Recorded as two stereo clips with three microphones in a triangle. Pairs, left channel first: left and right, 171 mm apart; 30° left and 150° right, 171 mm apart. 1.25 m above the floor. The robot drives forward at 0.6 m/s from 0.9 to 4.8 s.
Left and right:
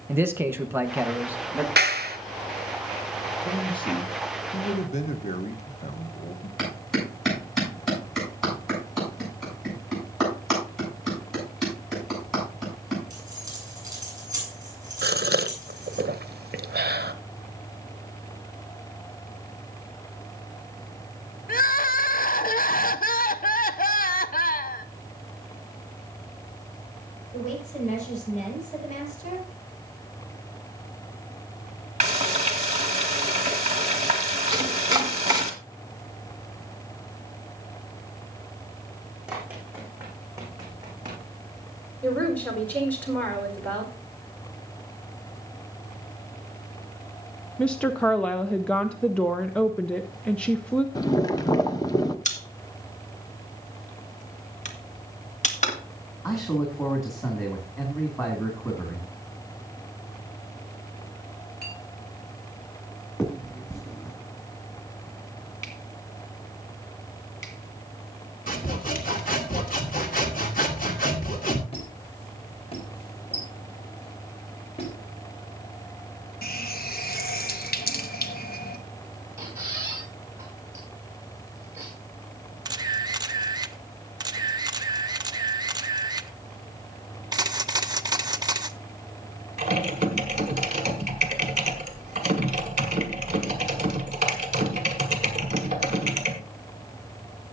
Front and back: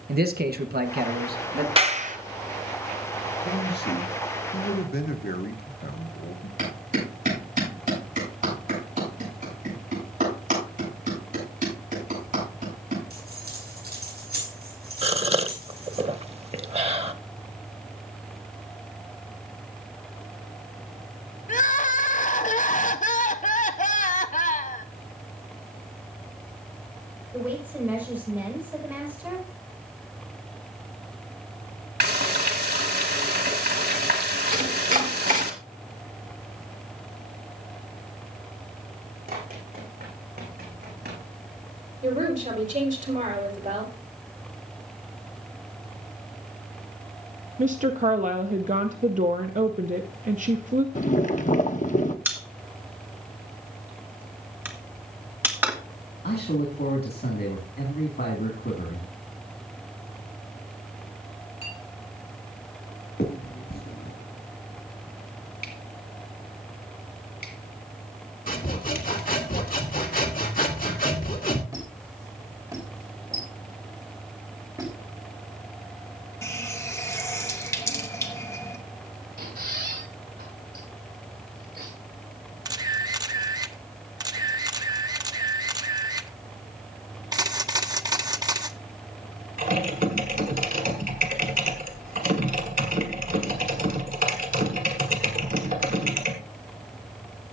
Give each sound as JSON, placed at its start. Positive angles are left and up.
{"t": 0.1, "sound": "a man speaking", "azimuth_deg": -170, "distance_m": 1.2}
{"t": 1.8, "sound": "a clap", "azimuth_deg": -95, "distance_m": 0.8}
{"t": 3.4, "sound": "a man speaking", "azimuth_deg": 25, "distance_m": 1.7}
{"t": 6.6, "sound": "a clap", "azimuth_deg": 175, "distance_m": 8.5}
{"t": 13.1, "sound": "keys jangling", "azimuth_deg": -160, "distance_m": 8.5}
{"t": 15.0, "sound": "a gasp", "azimuth_deg": -95, "distance_m": 0.7}
{"t": 21.5, "sound": "crying", "azimuth_deg": 65, "distance_m": 0.5}
{"t": 27.3, "sound": "a woman speaking", "azimuth_deg": 130, "distance_m": 5.0}
{"t": 32.0, "sound": "frying", "azimuth_deg": -140, "distance_m": 2.0}
{"t": 34.5, "sound": "chopping", "azimuth_deg": -150, "distance_m": 1.3}
{"t": 39.3, "sound": "running footsteps", "azimuth_deg": -175, "distance_m": 5.0}
{"t": 42.0, "sound": "a woman speaking", "azimuth_deg": 170, "distance_m": 4.0}
{"t": 47.6, "sound": "a woman speaking", "azimuth_deg": 175, "distance_m": 0.6}
{"t": 51.0, "sound": "boiling", "azimuth_deg": 30, "distance_m": 0.7}
{"t": 52.2, "sound": "a pop", "azimuth_deg": 130, "distance_m": 1.5}
{"t": 56.2, "sound": "a man speaking", "azimuth_deg": 20, "distance_m": 2.0}
{"t": 61.6, "sound": "a clink", "azimuth_deg": 85, "distance_m": 3.5}
{"t": 63.2, "sound": "a finger snap", "azimuth_deg": 15, "distance_m": 1.9}
{"t": 68.5, "sound": "sawing", "azimuth_deg": 60, "distance_m": 2.0}
{"t": 71.7, "sound": "a squeak", "azimuth_deg": 140, "distance_m": 4.0}
{"t": 76.4, "sound": "a running tap", "azimuth_deg": 100, "distance_m": 1.0}
{"t": 79.4, "sound": "a squeak", "azimuth_deg": -165, "distance_m": 5.5}
{"t": 82.7, "sound": "a camera shutter", "azimuth_deg": -120, "distance_m": 0.5}
{"t": 89.6, "sound": "typing on a keyboard", "azimuth_deg": -130, "distance_m": 1.8}